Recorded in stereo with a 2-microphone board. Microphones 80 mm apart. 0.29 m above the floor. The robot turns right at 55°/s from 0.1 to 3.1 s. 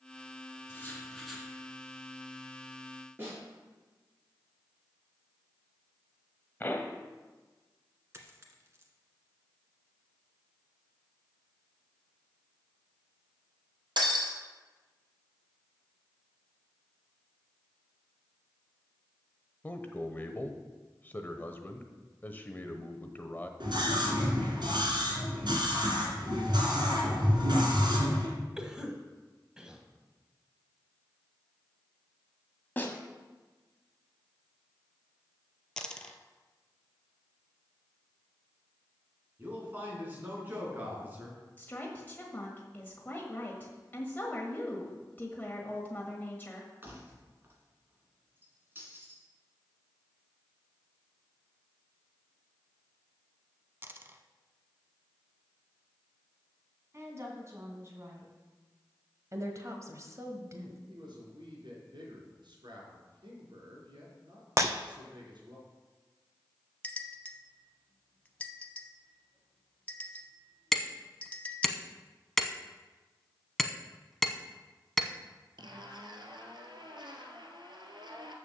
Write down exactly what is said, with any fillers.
"Don't go, Mabel," said her husband, as she made a movement to rise. "You'll find it's no joke, officer." "Striped Chipmunk is quite right, and so are you," declared Old Mother Nature. And Uncle John was right. And their tops are so dense. He was a wee bit bigger than Scrapper the Kingbird, yet not quite so big as Will.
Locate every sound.
0.7 s writing: 140° left, 3 m; by 1.5 s 175° right, 3 m
3.2 s a snare drum: 25° right (ahead or behind), 5.5 m
6.6 s a pop: 25° left (ahead or behind), 1.0 m
8.1 s a dropped coin: 35° right (ahead or behind), 1.4 m
14.0 s breaking glass: 80° right, 2.5 m
19.6 s a man speaking: 25° left (ahead or behind), 0.9 m
23.6 s a scream: 75° right (ahead or behind), 3 m
28.6 s a cough: 10° right (ahead or behind), 1.4 m
32.8 s a snare drum: 20° left (ahead or behind), 1.4 m
35.8 s a dropped coin: 10° left (ahead or behind), 0.9 m
39.4 s a man speaking: 25° right (ahead or behind), 3 m
41.6 s a woman speaking: 25° left (ahead or behind), 1.5 m
46.8 s keys jangling: 30° right (ahead or behind), 2.5 m
53.8 s a dropped coin: 30° right (ahead or behind), 0.7 m
56.9 s a woman speaking: 35° right (ahead or behind), 2 m
59.3 s a woman speaking: 45° right (ahead or behind), 1.5 m
60.9 s a man speaking: 70° right (ahead or behind), 3.5 m
64.6 s breaking glass: 40° right (ahead or behind), 1.0 m
66.8 s a bell: 20° left (ahead or behind), 0.7 m
70.7 s hammering: 5° left (ahead or behind), 0.7 m
75.6 s a zipper: 80° right, 1.2 m